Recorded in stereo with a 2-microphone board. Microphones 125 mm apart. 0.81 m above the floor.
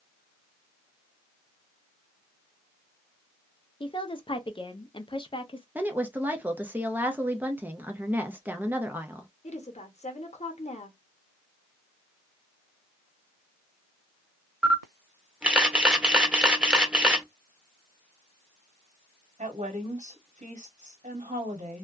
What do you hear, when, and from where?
3.8 s a woman speaking: 40° left (ahead or behind), 0.5 m
5.8 s a woman speaking: 15° right (ahead or behind), 0.7 m
9.4 s a woman speaking: 60° left (ahead or behind), 0.9 m
14.6 s a camera shutter: 5° right (ahead or behind), 0.6 m
19.4 s a woman speaking: 70° right (ahead or behind), 1.3 m